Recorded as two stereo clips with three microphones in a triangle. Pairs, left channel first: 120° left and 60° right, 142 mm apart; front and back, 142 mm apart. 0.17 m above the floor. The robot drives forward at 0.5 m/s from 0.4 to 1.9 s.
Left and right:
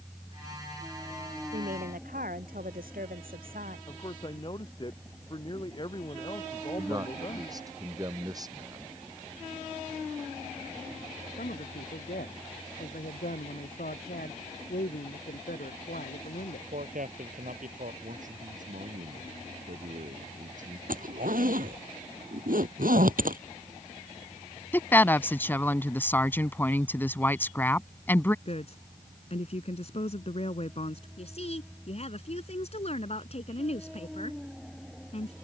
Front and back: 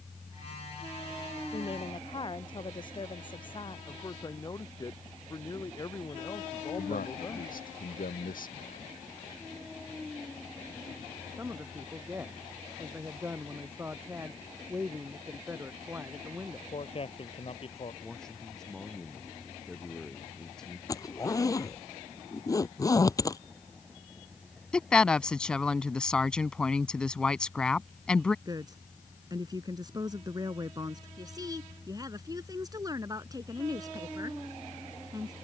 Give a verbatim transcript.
Remain in the car until the disturbance subsides. Of course, I noticed it. For nearly everyone else, it's all bundled up. Not used to them listening. Some of the people gasped, as they had done when they saw Tad waving the Confederate flag at the window. Forecasting cannot be taught. Washington's Monument, February eighteenth. Pick that up, said Chevlin to the sergeant, pointing to this white scrap, and bring goods. And if you can dispose of the railway bonds... You see, you have a few things to learn about taking a newspaper. And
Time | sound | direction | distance
1.5 | a woman speaking | 55° right | ?
3.9 | a man speaking | 65° left | ?
6.8 | a man speaking | 5° left | ?
11.4 | a man speaking | 105° left | ?
16.7 | a man speaking | 45° right | ?
18.0 | a man speaking | 85° right | ?
20.9 | a zipper | 65° right | ?
24.7 | a woman speaking | 70° left | ?
28.4 | a woman speaking | 130° left | ?
31.2 | a woman speaking | 125° left | ?